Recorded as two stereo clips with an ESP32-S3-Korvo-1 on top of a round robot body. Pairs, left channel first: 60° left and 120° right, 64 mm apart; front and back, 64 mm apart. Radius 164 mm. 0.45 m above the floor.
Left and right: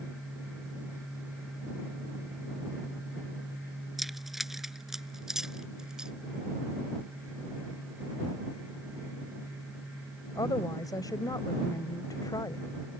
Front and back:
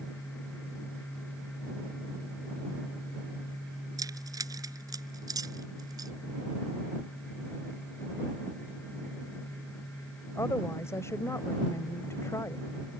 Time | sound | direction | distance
4.0 | keys jangling | 155° left | ?
10.3 | a woman speaking | 45° left | ?